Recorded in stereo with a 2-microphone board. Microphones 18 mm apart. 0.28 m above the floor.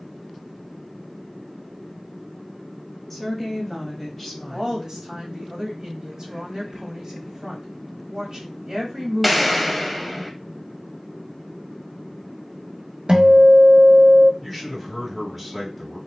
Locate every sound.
3.1 s a woman speaking: 10° left (ahead or behind), 1.3 m
4.5 s a woman speaking: 45° right (ahead or behind), 1.3 m
9.2 s an explosion: 5° left (ahead or behind), 0.5 m
13.1 s a guitar: 85° right, 0.9 m
14.4 s a man speaking: 5° left (ahead or behind), 1.5 m